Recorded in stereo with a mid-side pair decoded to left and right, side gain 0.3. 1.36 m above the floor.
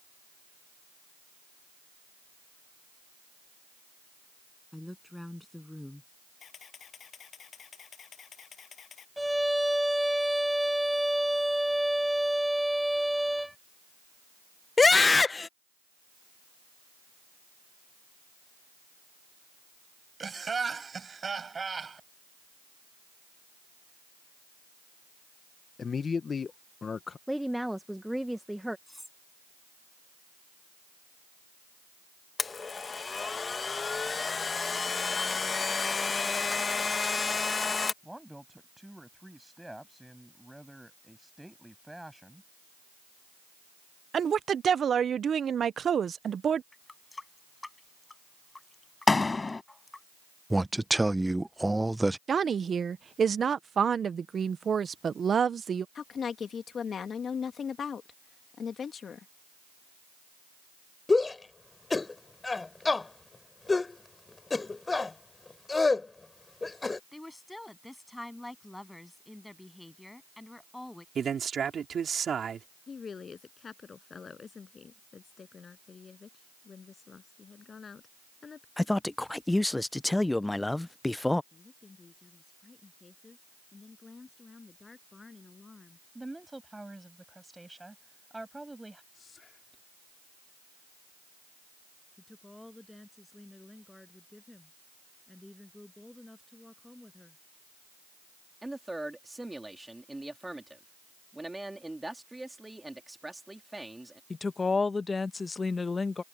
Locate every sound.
4.7 s a woman speaking: 10° left
6.4 s a camera shutter: 70° left
9.2 s a violin: 5° right
14.8 s a scream: 40° left
20.2 s laughter: 45° right
25.8 s a man speaking: 55° left
27.3 s a woman speaking: 5° right
28.9 s cutlery clinking: 10° left
32.4 s a blender: 50° left
38.0 s a man speaking: 5° right
44.1 s a woman speaking: 70° right
46.7 s a running tap: 25° left
49.1 s a door slam: 35° left
50.5 s a man speaking: 15° right
52.3 s a woman speaking: 60° right
56.0 s a woman speaking: 70° left
61.1 s a shout: 35° left
67.1 s a woman speaking: 15° left
71.2 s a man speaking: 70° right
72.9 s a woman speaking: 55° left
78.8 s a man speaking: 15° left
81.5 s a woman speaking: 40° left
86.2 s a woman speaking: 15° right
89.1 s whispering: 60° left
92.2 s a woman speaking: 15° left
98.6 s a man speaking: 15° right
104.3 s a woman speaking: 45° left